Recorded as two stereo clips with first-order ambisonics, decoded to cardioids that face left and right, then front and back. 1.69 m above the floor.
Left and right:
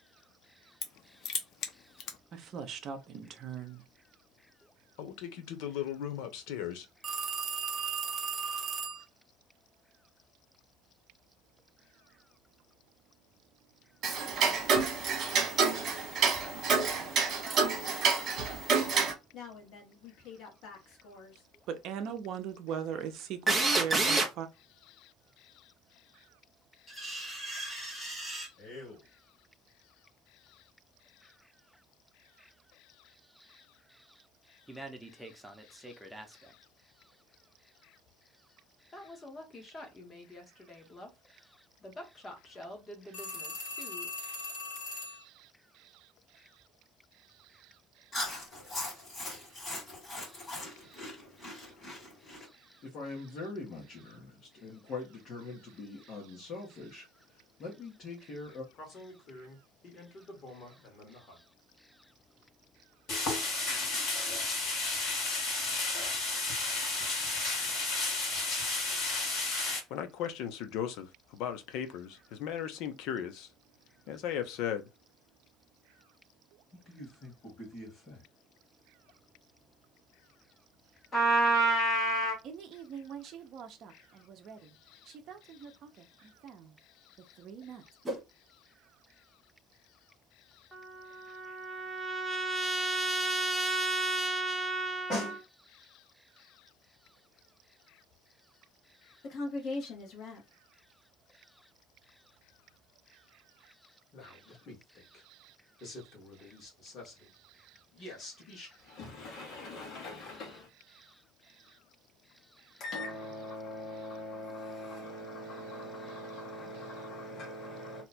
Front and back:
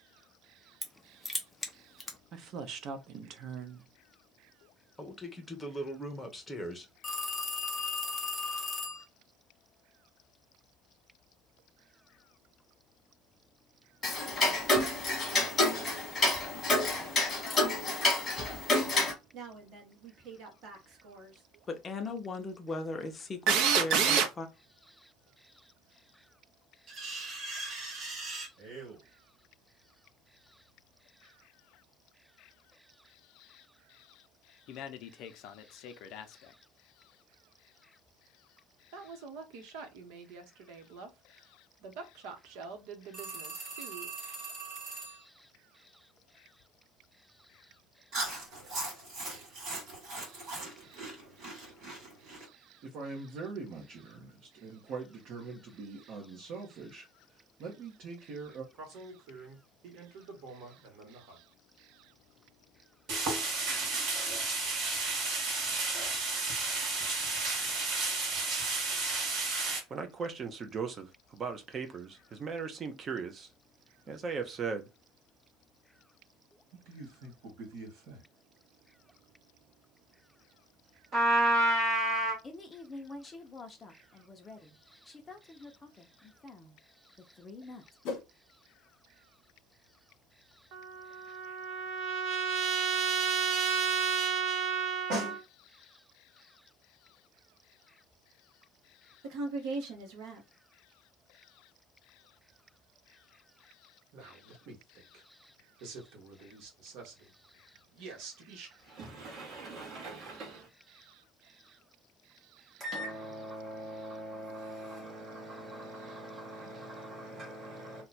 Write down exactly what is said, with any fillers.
I flushed up in turn. I will take you to the little room upstairs. Now and then we paid out back scores. But Anna wondered whether a secret affair would Ew. Humanity takes on its sacred aspect. That was a lucky shot you made yesterday, Bluff. The buckshot shell did the business, too. If I am very much in earnest and quite determined to be unselfish, let me take care of... Crossing the clearing, he entered the boma and then the hut. When I questioned Sir Joseph about his papers, his manner seemed curious. As I have said, what do you think will be the effect? In the evening, when she had washed up and was ready, she felt in her pocket and found the three nuts. The congregation is wrapped. Now, let me think, as if there were the least necessity. Yes, to be sure.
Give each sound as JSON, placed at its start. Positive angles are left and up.
{"t": 0.8, "sound": "crushing", "azimuth_deg": 85, "distance_m": 0.5}
{"t": 2.3, "sound": "a woman speaking", "azimuth_deg": -140, "distance_m": 0.6}
{"t": 5.0, "sound": "a man speaking", "azimuth_deg": 85, "distance_m": 0.8}
{"t": 7.0, "sound": "a phone ringing", "azimuth_deg": -65, "distance_m": 0.6}
{"t": 14.0, "sound": "ticking", "azimuth_deg": -65, "distance_m": 1.1}
{"t": 19.3, "sound": "a woman speaking", "azimuth_deg": 130, "distance_m": 1.3}
{"t": 21.7, "sound": "a woman speaking", "azimuth_deg": -70, "distance_m": 0.6}
{"t": 23.5, "sound": "a drill", "azimuth_deg": -170, "distance_m": 0.6}
{"t": 26.9, "sound": "cutlery clinking", "azimuth_deg": 180, "distance_m": 1.1}
{"t": 28.6, "sound": "a man speaking", "azimuth_deg": 150, "distance_m": 1.8}
{"t": 34.7, "sound": "a man speaking", "azimuth_deg": 0, "distance_m": 0.6}
{"t": 38.9, "sound": "a woman speaking", "azimuth_deg": 165, "distance_m": 1.0}
{"t": 43.1, "sound": "a phone ringing", "azimuth_deg": 120, "distance_m": 1.8}
{"t": 48.1, "sound": "chewing", "azimuth_deg": 160, "distance_m": 2.0}
{"t": 52.8, "sound": "a man speaking", "azimuth_deg": 140, "distance_m": 1.0}
{"t": 58.7, "sound": "a man speaking", "azimuth_deg": 145, "distance_m": 1.6}
{"t": 63.1, "sound": "frying", "azimuth_deg": 140, "distance_m": 1.7}
{"t": 69.9, "sound": "a man speaking", "azimuth_deg": 115, "distance_m": 0.6}
{"t": 76.7, "sound": "a man speaking", "azimuth_deg": 160, "distance_m": 1.5}
{"t": 81.1, "sound": "a trumpet", "azimuth_deg": 145, "distance_m": 1.5}
{"t": 82.4, "sound": "a woman speaking", "azimuth_deg": -65, "distance_m": 0.6}
{"t": 88.0, "sound": "a whoosh", "azimuth_deg": -15, "distance_m": 1.2}
{"t": 90.7, "sound": "a trumpet", "azimuth_deg": 180, "distance_m": 0.6}
{"t": 95.1, "sound": "a snare drum", "azimuth_deg": 150, "distance_m": 1.9}
{"t": 99.2, "sound": "a woman speaking", "azimuth_deg": 145, "distance_m": 1.0}
{"t": 104.1, "sound": "a man speaking", "azimuth_deg": 150, "distance_m": 1.3}
{"t": 108.8, "sound": "a sliding door", "azimuth_deg": 135, "distance_m": 1.3}
{"t": 112.8, "sound": "a microwave", "azimuth_deg": 120, "distance_m": 0.8}